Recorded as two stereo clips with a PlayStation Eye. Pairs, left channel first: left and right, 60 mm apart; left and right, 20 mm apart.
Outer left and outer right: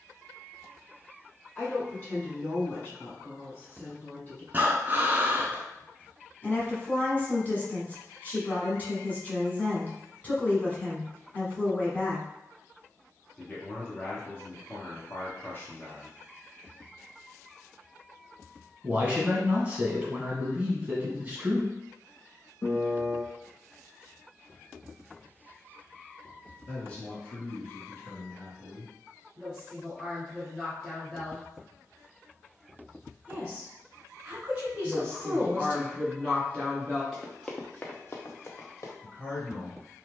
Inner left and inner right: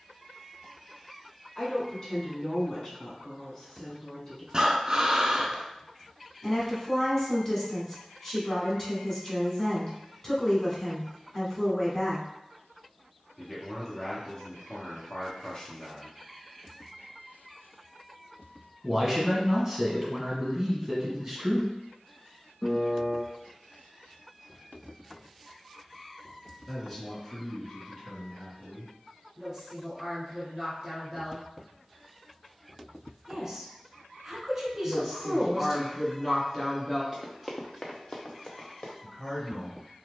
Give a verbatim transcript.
I don't pretend to know much about girls, said Lord Digity. And after flying some distance, she brought him to his journey's end, took leave of him, and flew away back. You get one of the radicals in the corner and fire crush them down. Why should I not say it when I believe that it is true? That is not for you to determine happily. No single arm could have knocked down Belle. Yes. How could you be no so cruel? No single arm could have knocked down Belle. The Cardinal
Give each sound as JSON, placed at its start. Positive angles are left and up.
{"t": 1.6, "sound": "a woman speaking", "side_deg": 30, "distance_m": 1.9}
{"t": 4.5, "sound": "breathing", "side_deg": -30, "distance_m": 0.5}
{"t": 6.4, "sound": "a woman speaking", "side_deg": 25, "distance_m": 1.3}
{"t": 13.4, "sound": "a man speaking", "side_deg": 35, "distance_m": 1.3}
{"t": 18.8, "sound": "a man speaking", "side_deg": -25, "distance_m": 1.3}
{"t": 22.6, "sound": "a piano", "side_deg": 50, "distance_m": 0.8}
{"t": 26.7, "sound": "a man speaking", "side_deg": 25, "distance_m": 1.7}
{"t": 29.4, "sound": "a woman speaking", "side_deg": -5, "distance_m": 2.0}
{"t": 33.3, "sound": "a woman speaking", "side_deg": -15, "distance_m": 1.1}
{"t": 34.8, "sound": "a woman speaking", "side_deg": 15, "distance_m": 1.7}
{"t": 37.1, "sound": "running footsteps", "side_deg": 5, "distance_m": 0.9}
{"t": 39.0, "sound": "a man speaking", "side_deg": 35, "distance_m": 2.0}